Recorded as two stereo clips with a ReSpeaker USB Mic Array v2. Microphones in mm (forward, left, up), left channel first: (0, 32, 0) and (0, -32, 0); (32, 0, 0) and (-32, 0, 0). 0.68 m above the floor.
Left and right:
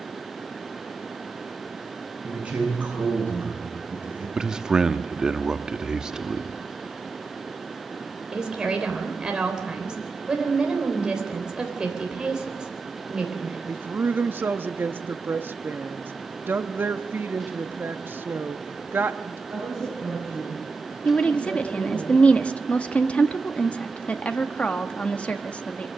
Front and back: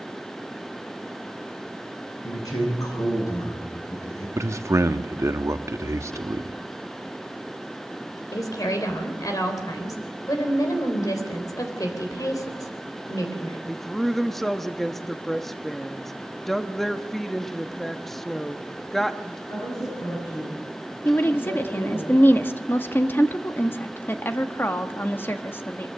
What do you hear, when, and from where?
2.2 s a man speaking: 20° right, 7.5 m
4.4 s a man speaking: 165° right, 0.8 m
8.3 s a woman speaking: 15° right, 3.5 m
13.7 s a woman speaking: 80° right, 0.9 m
19.5 s a woman speaking: 5° right, 9.5 m
21.1 s a woman speaking: 30° left, 0.9 m